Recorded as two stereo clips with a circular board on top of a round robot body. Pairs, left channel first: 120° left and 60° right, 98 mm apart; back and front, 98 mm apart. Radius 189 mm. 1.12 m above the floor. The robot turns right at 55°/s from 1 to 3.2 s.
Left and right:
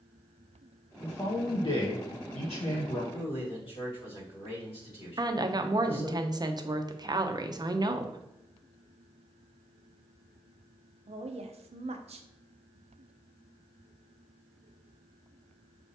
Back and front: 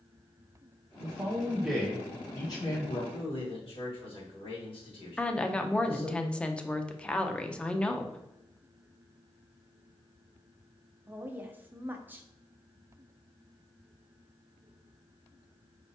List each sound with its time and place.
1.0 s a man speaking: 45° left, 0.9 m; by 3.0 s 155° left, 0.9 m
3.1 s a man speaking: 145° left, 1.8 m; by 6.2 s 150° left, 1.8 m
5.2 s a woman speaking: 100° right, 0.7 m
11.1 s a woman speaking: 70° right, 0.6 m